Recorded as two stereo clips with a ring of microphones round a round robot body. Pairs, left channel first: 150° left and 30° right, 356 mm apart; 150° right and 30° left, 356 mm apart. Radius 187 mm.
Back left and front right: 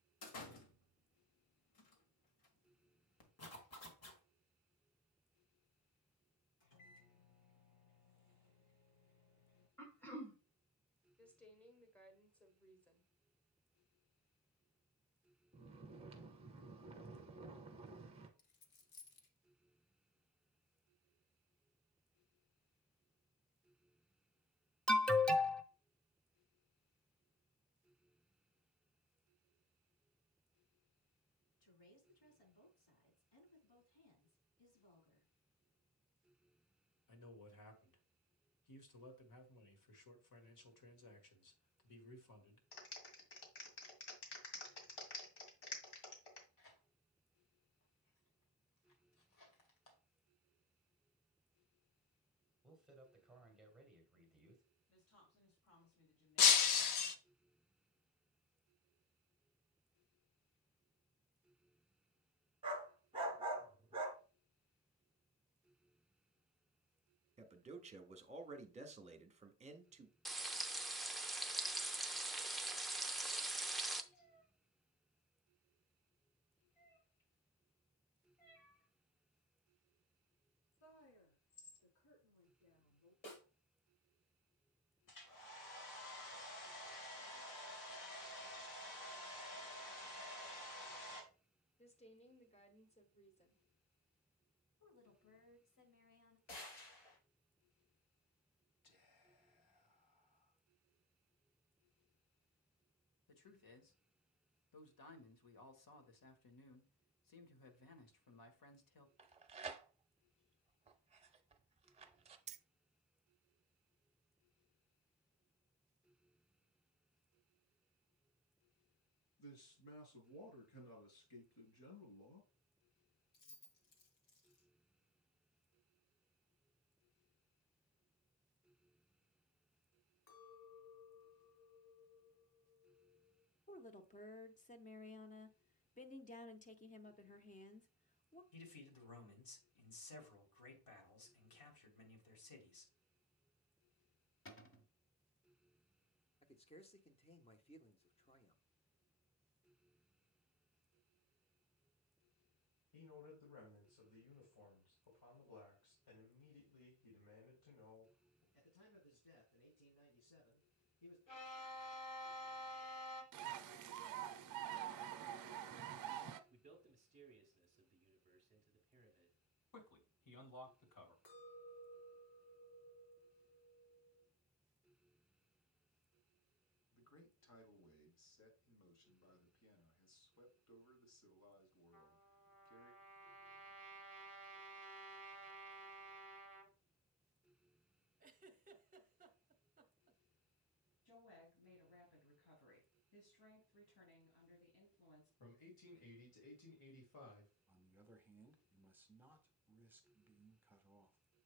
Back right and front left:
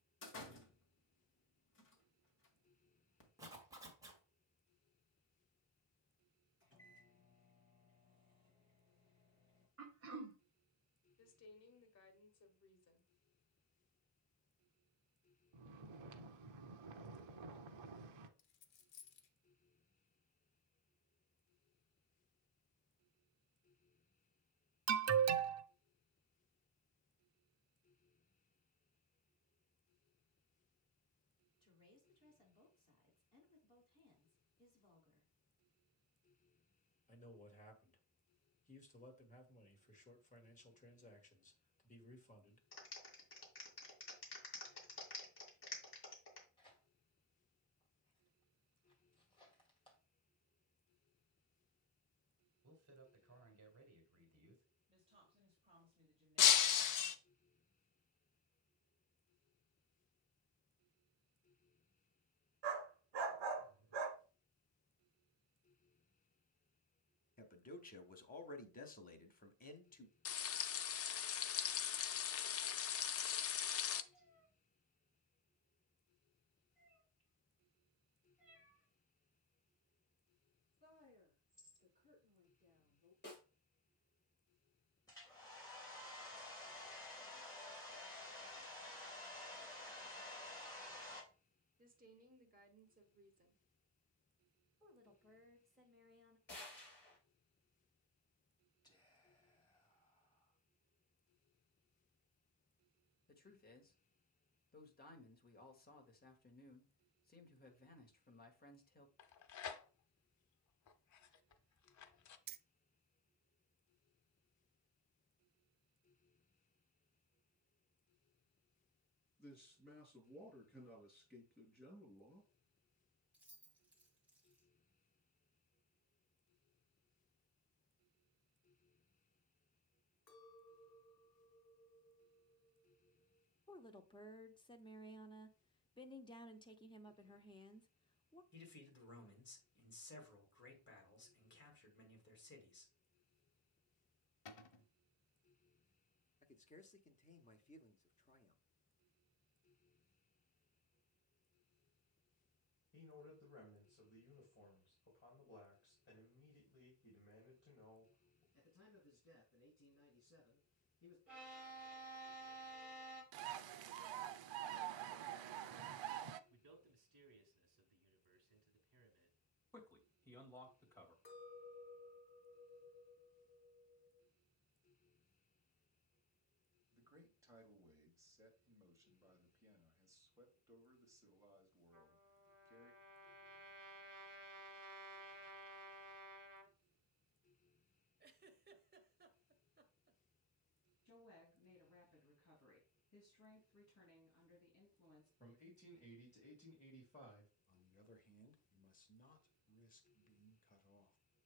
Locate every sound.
0.2 s a door slam: 155° left, 1.7 m
3.4 s a zipper: 110° left, 1.9 m
6.6 s a microwave: 150° left, 5.5 m
9.8 s throat clearing: 65° left, 1.4 m
11.2 s a woman speaking: 125° right, 1.5 m
15.5 s snoring: 45° left, 0.9 m
18.4 s a dropped coin: 175° right, 1.3 m
24.9 s an alarm: 65° left, 0.7 m
31.6 s a woman speaking: 135° left, 4.5 m
37.1 s a man speaking: 145° left, 1.9 m
42.7 s a clap: 155° left, 2 m
46.6 s tearing paper: 135° left, 2 m
52.6 s a man speaking: 60° left, 2 m
54.9 s a woman speaking: 105° left, 2.0 m
56.4 s breaking glass: 175° left, 0.9 m
62.6 s a dog barking: 45° left, 1.4 m
67.4 s a man speaking: 95° right, 1.2 m
70.2 s frying: 120° right, 0.6 m
74.1 s a cat meowing: 120° left, 2.5 m
80.8 s a woman speaking: 135° left, 5 m
83.2 s a snare drum: 150° left, 4 m
85.1 s a hair dryer: 130° left, 2.5 m
91.8 s a woman speaking: 85° left, 1.8 m
94.8 s a woman speaking: 120° left, 2.5 m
96.5 s a gunshot: 150° left, 4 m
98.8 s whispering: 130° left, 2.5 m
103.3 s a man speaking: 150° left, 1.5 m
109.2 s tearing paper: 105° right, 0.7 m
112.5 s keys jangling: 15° left, 0.5 m
119.4 s a man speaking: 120° left, 5 m
123.3 s keys jangling: 115° left, 1.8 m
130.3 s a clink: 175° left, 2 m
133.7 s a woman speaking: 160° left, 0.8 m
138.5 s a man speaking: 155° left, 2.5 m
144.4 s a cupboard door: 155° right, 1.1 m
146.4 s a man speaking: 170° right, 0.8 m
152.9 s a man speaking: 150° left, 3 m
158.5 s a man speaking: 155° left, 4 m
161.3 s a violin: 115° left, 3.5 m
163.3 s a bird: 15° left, 0.5 m
166.5 s a man speaking: 35° left, 1.7 m
169.7 s a man speaking: 130° left, 2.5 m
171.2 s a clink: 150° left, 3 m
176.9 s a man speaking: 110° left, 2 m
181.9 s a trumpet: 35° left, 2 m
188.2 s a giggle: 10° left, 1.0 m
191.1 s a woman speaking: 160° left, 3.5 m
195.4 s a man speaking: 140° left, 2.5 m
197.7 s a man speaking: 110° right, 1.3 m